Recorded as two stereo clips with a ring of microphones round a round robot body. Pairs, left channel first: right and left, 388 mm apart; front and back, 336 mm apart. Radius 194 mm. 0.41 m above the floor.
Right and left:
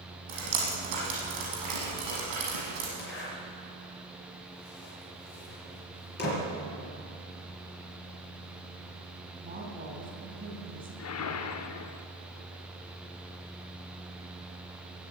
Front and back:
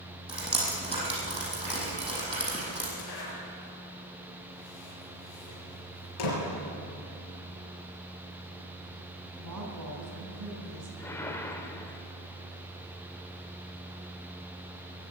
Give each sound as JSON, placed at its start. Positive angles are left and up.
{"t": 0.3, "sound": "dripping", "azimuth_deg": 110, "distance_m": 7.0}
{"t": 3.0, "sound": "a zipper", "azimuth_deg": -25, "distance_m": 5.0}
{"t": 9.4, "sound": "a woman speaking", "azimuth_deg": 155, "distance_m": 4.0}
{"t": 11.0, "sound": "a whoosh", "azimuth_deg": -80, "distance_m": 0.7}